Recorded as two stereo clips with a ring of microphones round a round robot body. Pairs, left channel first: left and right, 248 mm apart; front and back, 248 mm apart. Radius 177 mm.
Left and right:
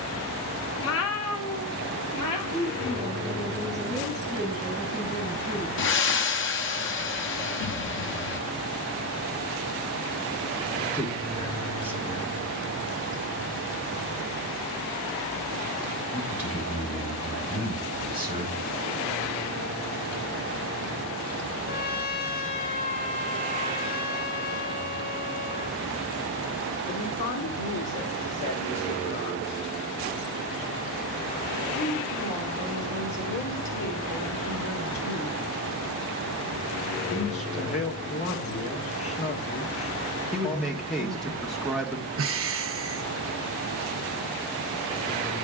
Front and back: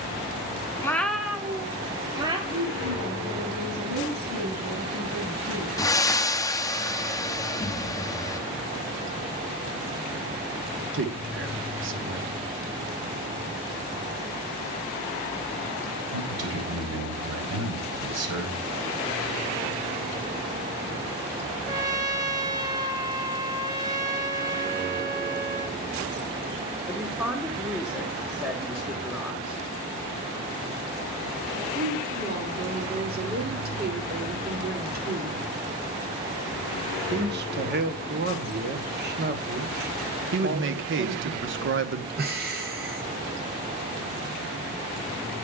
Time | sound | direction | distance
0.8 | a cat meowing | 80° left | 1.0 m
2.5 | a woman speaking | straight behind | 4.5 m
5.8 | breathing | 75° left | 0.8 m
10.9 | a man speaking | 170° left | 1.1 m
16.1 | a man speaking | 175° right | 2.5 m
21.7 | a trumpet | 105° left | 1.7 m
26.9 | a woman speaking | 95° left | 1.9 m
31.8 | a woman speaking | 130° left | 2.5 m
37.1 | a man speaking | 150° left | 1.2 m
40.3 | a man speaking | straight behind | 0.8 m
42.2 | breathing | 125° right | 0.6 m